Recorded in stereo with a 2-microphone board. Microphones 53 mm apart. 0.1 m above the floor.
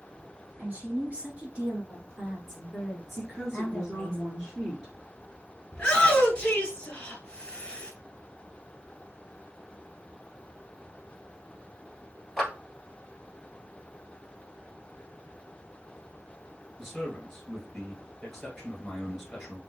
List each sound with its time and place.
0.6 s a woman speaking: 35° right (ahead or behind), 1.6 m; by 4.2 s 15° left (ahead or behind), 1.8 m
3.2 s a woman speaking: 15° right (ahead or behind), 1.1 m
5.7 s a shout: 20° left (ahead or behind), 1.2 m
12.4 s a clap: 5° left (ahead or behind), 1.9 m
16.8 s a man speaking: 5° left (ahead or behind), 1.8 m